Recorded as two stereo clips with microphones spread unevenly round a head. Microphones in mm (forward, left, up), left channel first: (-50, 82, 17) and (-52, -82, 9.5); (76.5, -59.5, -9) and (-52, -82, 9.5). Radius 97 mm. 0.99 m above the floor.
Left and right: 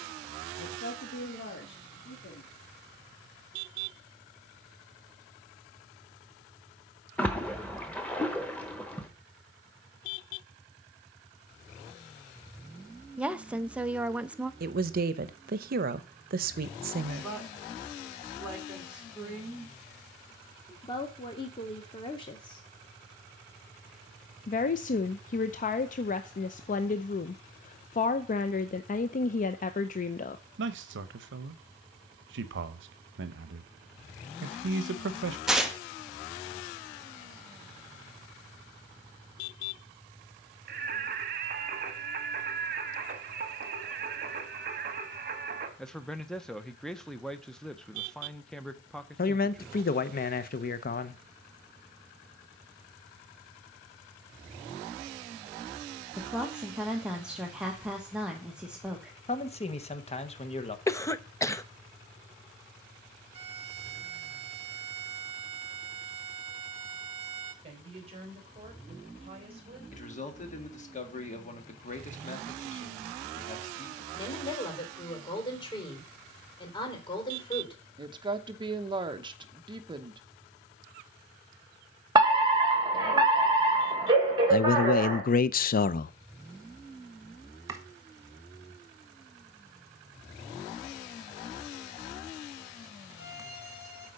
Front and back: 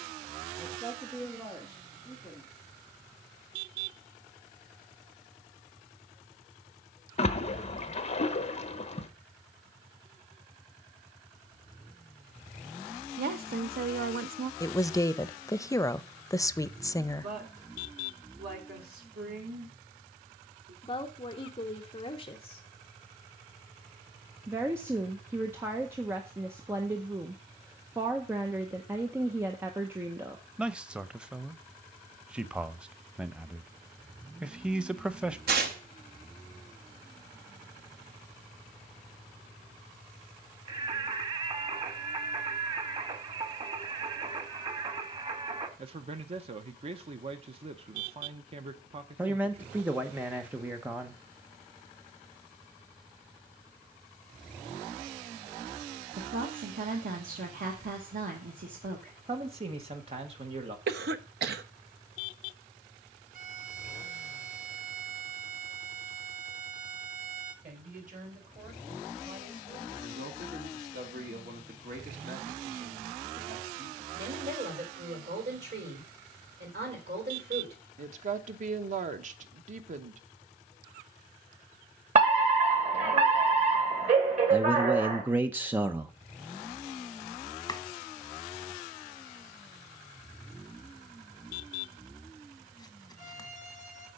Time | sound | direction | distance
0.6 | a woman speaking | 100° left | 0.7 m
7.2 | a splash | 5° left | 0.8 m
13.2 | a woman speaking | 175° right | 0.8 m
14.6 | a woman speaking | 55° right | 0.6 m
17.2 | a woman speaking | 175° right | 3.5 m
20.8 | a woman speaking | 35° left | 0.8 m
24.5 | a woman speaking | 110° left | 0.5 m
30.6 | a man speaking | 85° right | 0.7 m
35.5 | tearing paper | 175° right | 1.6 m
40.7 | singing | 120° right | 1.5 m
45.8 | a man speaking | straight behind | 0.8 m
49.2 | a man speaking | 105° left | 0.7 m
56.2 | a woman speaking | 175° right | 1.3 m
59.3 | a man speaking | 135° left | 1.2 m
60.9 | a cough | 165° left | 0.7 m
63.3 | a violin | 145° right | 1.7 m
67.6 | a woman speaking | 145° right | 3.5 m
69.9 | a man speaking | 135° left | 1.8 m
74.1 | a woman speaking | 150° left | 3.5 m
78.0 | a woman speaking | 145° right | 1.0 m
82.2 | a fire alarm | 145° right | 2.5 m
84.5 | a man speaking | 105° left | 0.5 m
87.7 | chopping | 25° right | 0.9 m
93.2 | a violin | 90° left | 3.5 m